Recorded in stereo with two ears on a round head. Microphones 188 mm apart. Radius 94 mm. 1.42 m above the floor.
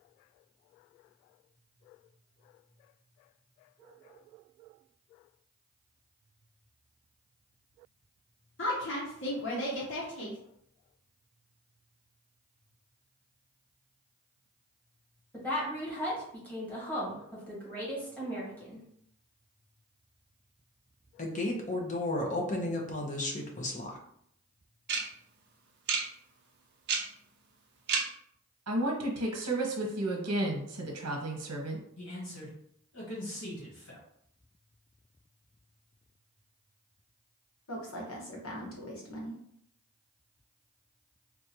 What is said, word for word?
I can't think where they get their teeth. But that rude hut became the home of the greatest American. A gate or door opening upon the street was locked. "I want to take service with you again," said the traveling servant. He answered, a conceited fellow. Folks like us are bound to waste money.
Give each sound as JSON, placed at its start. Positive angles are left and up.
{"t": 8.6, "sound": "a woman speaking", "side_deg": 60, "distance_m": 0.8}
{"t": 15.3, "sound": "a woman speaking", "side_deg": 10, "distance_m": 1.4}
{"t": 21.2, "sound": "a woman speaking", "side_deg": 35, "distance_m": 0.7}
{"t": 24.9, "sound": "ticking", "side_deg": -55, "distance_m": 0.6}
{"t": 28.7, "sound": "a woman speaking", "side_deg": -80, "distance_m": 1.0}
{"t": 32.0, "sound": "a man speaking", "side_deg": 70, "distance_m": 1.6}
{"t": 37.7, "sound": "a woman speaking", "side_deg": 75, "distance_m": 1.2}